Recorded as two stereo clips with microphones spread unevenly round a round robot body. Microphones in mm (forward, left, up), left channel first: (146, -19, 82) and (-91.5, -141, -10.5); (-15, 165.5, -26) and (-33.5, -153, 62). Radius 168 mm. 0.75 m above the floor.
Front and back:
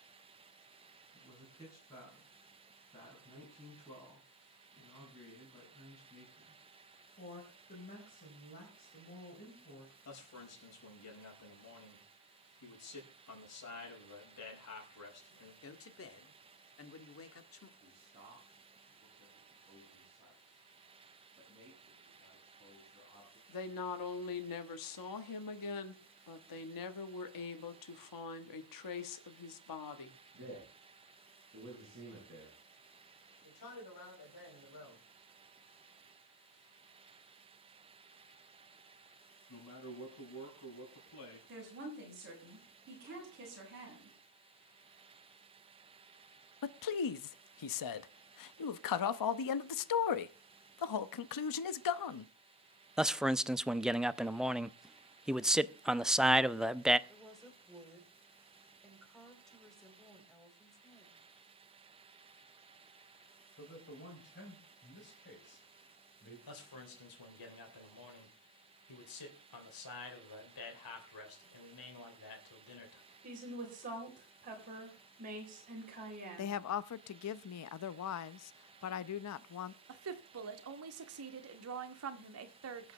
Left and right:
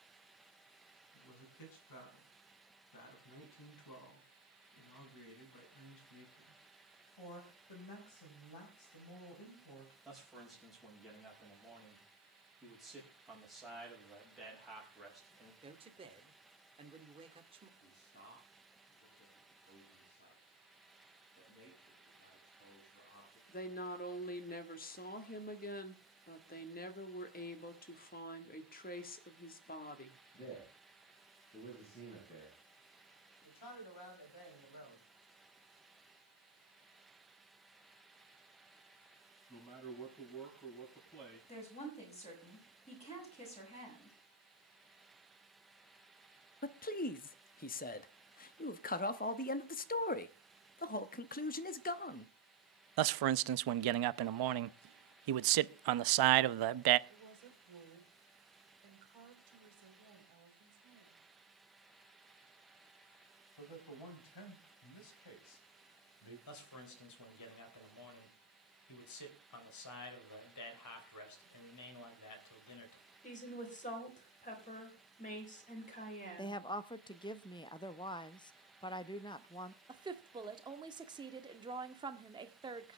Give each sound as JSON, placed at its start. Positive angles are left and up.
{"t": 1.1, "sound": "a man speaking", "azimuth_deg": 110, "distance_m": 6.0}
{"t": 7.2, "sound": "a woman speaking", "azimuth_deg": 95, "distance_m": 5.0}
{"t": 10.1, "sound": "a man speaking", "azimuth_deg": 0, "distance_m": 5.5}
{"t": 15.6, "sound": "a man speaking", "azimuth_deg": -15, "distance_m": 1.7}
{"t": 17.8, "sound": "a man speaking", "azimuth_deg": 140, "distance_m": 6.0}
{"t": 23.5, "sound": "a woman speaking", "azimuth_deg": 35, "distance_m": 1.5}
{"t": 30.3, "sound": "a man speaking", "azimuth_deg": 150, "distance_m": 7.0}
{"t": 33.4, "sound": "a man speaking", "azimuth_deg": 60, "distance_m": 5.0}
{"t": 39.5, "sound": "a man speaking", "azimuth_deg": 5, "distance_m": 5.5}
{"t": 41.5, "sound": "a woman speaking", "azimuth_deg": 155, "distance_m": 6.5}
{"t": 46.6, "sound": "a man speaking", "azimuth_deg": 40, "distance_m": 0.8}
{"t": 53.0, "sound": "a man speaking", "azimuth_deg": -85, "distance_m": 0.7}
{"t": 57.1, "sound": "a woman speaking", "azimuth_deg": -65, "distance_m": 4.0}
{"t": 63.6, "sound": "a man speaking", "azimuth_deg": 85, "distance_m": 3.5}
{"t": 66.5, "sound": "a man speaking", "azimuth_deg": 55, "distance_m": 3.0}
{"t": 73.2, "sound": "a woman speaking", "azimuth_deg": 150, "distance_m": 3.5}
{"t": 76.4, "sound": "a woman speaking", "azimuth_deg": 40, "distance_m": 0.6}
{"t": 79.9, "sound": "a woman speaking", "azimuth_deg": -175, "distance_m": 1.4}